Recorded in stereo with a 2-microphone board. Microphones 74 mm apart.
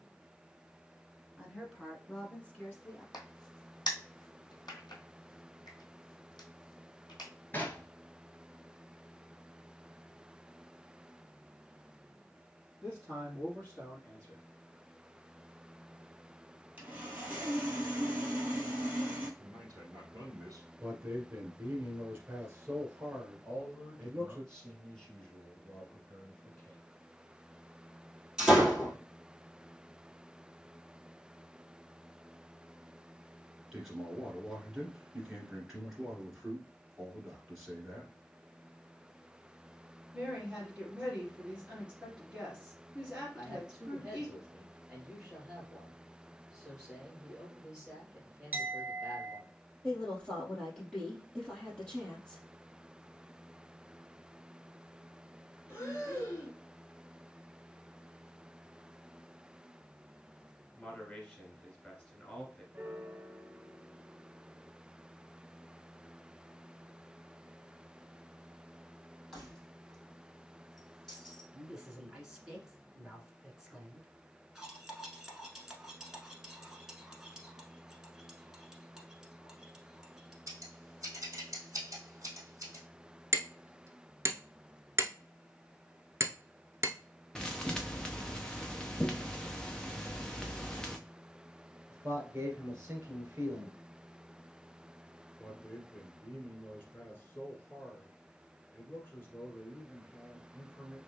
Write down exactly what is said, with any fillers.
On her part, Robin scarcely asked. This time, Wolverstone answered. The knights have not done this. But they've been beaming those paths so hard. Oliver did not with... sing as usual while preparing for camp. Take some more water, Washington. You can't drink too much water with fruit. All the doctors say that. Mary had to get ready for these unexpected guests, whose appetites proved equal. I have two heads with me, and you shall have one. So saying, he opened his sack and handed her the bad one. They little thought what I could be, if I had the chance. Moderation is best in all things. This is a nice fix, Ralph exclaimed. The thought gave him a sinking feeling. But they've been beaming those paths so hard, it looks as though they even have infinite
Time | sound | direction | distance
1.4 | a woman speaking | 15° right (ahead or behind) | 1.4 m
3.1 | a crack | 75° left (ahead or behind) | 1.4 m
7.5 | knocking | 25° left (ahead or behind) | 1.2 m
12.8 | a man speaking | 20° left (ahead or behind) | 1.9 m
16.8 | sawing | 20° right (ahead or behind) | 1.2 m
19.4 | a man speaking | 40° right (ahead or behind) | 2 m
20.8 | a man speaking | 25° right (ahead or behind) | 1.3 m
23.4 | a man speaking | 10° left (ahead or behind) | 2.5 m
28.4 | a door slam | 10° right (ahead or behind) | 3 m
33.7 | a man speaking | 5° right (ahead or behind) | 2 m
40.1 | a woman speaking | 15° right (ahead or behind) | 2.5 m
43.3 | a man speaking | 15° right (ahead or behind) | 3 m
48.5 | a clink | 25° right (ahead or behind) | 1.1 m
49.8 | a woman speaking | centre (ahead or behind) | 2.5 m
55.7 | breathing | 35° left (ahead or behind) | 1.8 m
60.8 | a man speaking | 20° left (ahead or behind) | 1.6 m
62.7 | a piano | 20° right (ahead or behind) | 0.6 m
69.3 | keys jangling | centre (ahead or behind) | 3 m
71.5 | a man speaking | 10° right (ahead or behind) | 1.2 m
74.5 | cutlery clinking | 5° right (ahead or behind) | 0.9 m
80.5 | scissors | 40° right (ahead or behind) | 1.9 m
83.3 | hammering | 40° right (ahead or behind) | 0.6 m
87.3 | a thud | 10° left (ahead or behind) | 0.8 m
91.9 | a man speaking | 35° right (ahead or behind) | 1.6 m
95.4 | a man speaking | 30° left (ahead or behind) | 1.5 m